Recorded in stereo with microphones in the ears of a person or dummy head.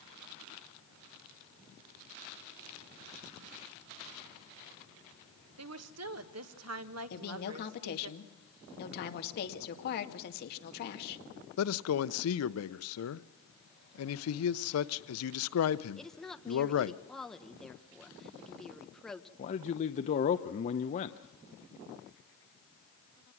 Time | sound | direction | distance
5.6 | a woman speaking | 80° right | 1.5 m
7.1 | a woman speaking | 55° left (ahead or behind) | 2.0 m
11.6 | a man speaking | 85° left | 0.8 m
16.0 | a woman speaking | 5° left (ahead or behind) | 1.3 m
19.4 | a man speaking | 40° left (ahead or behind) | 0.7 m